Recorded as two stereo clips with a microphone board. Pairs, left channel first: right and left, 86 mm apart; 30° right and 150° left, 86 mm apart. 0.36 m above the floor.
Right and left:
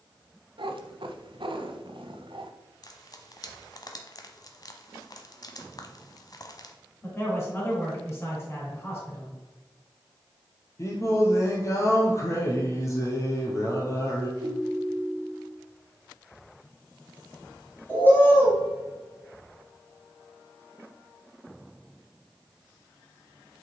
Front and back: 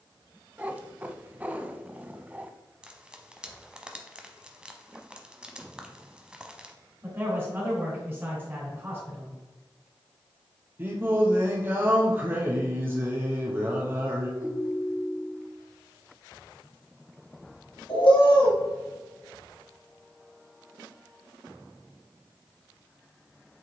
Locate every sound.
0.6 s a cat meowing: 80° left, 0.7 m
2.8 s frying: 130° right, 0.8 m
7.0 s a man speaking: 150° right, 2.5 m
10.8 s singing: 145° right, 1.5 m
14.4 s a ringtone: 135° left, 1.7 m
17.9 s a bird: 20° right, 1.8 m